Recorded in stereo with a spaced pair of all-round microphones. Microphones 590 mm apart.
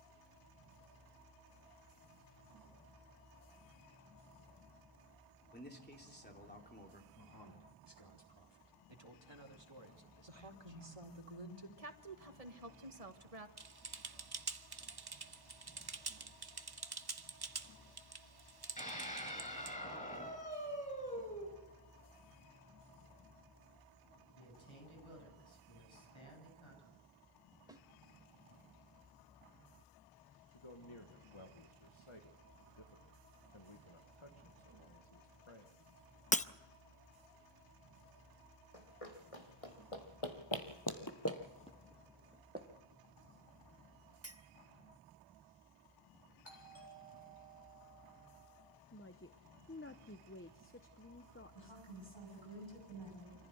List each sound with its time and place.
5.5 s a man speaking: 15° left (ahead or behind), 3 m
7.2 s a man speaking: 45° left (ahead or behind), 4.5 m
8.9 s a man speaking: 45° right (ahead or behind), 2.5 m
10.3 s a woman speaking: 65° right (ahead or behind), 3 m
11.8 s a woman speaking: 80° right, 1.7 m
13.6 s typing on a keyboard: 40° right (ahead or behind), 0.8 m
18.8 s a scream: 15° left (ahead or behind), 8.5 m
24.4 s a man speaking: 50° left (ahead or behind), 9.5 m
27.7 s a snare drum: 5° right (ahead or behind), 2 m
30.5 s a man speaking: 50° left (ahead or behind), 1.5 m
36.3 s breaking glass: 15° left (ahead or behind), 0.6 m
38.7 s running footsteps: 70° left (ahead or behind), 4 m; by 42.7 s 20° right (ahead or behind), 3 m
44.2 s a clink: 25° right (ahead or behind), 1.1 m
46.5 s a doorbell: 50° left (ahead or behind), 7 m
48.9 s a woman speaking: 20° left (ahead or behind), 0.8 m
51.5 s a woman speaking: 50° left (ahead or behind), 9 m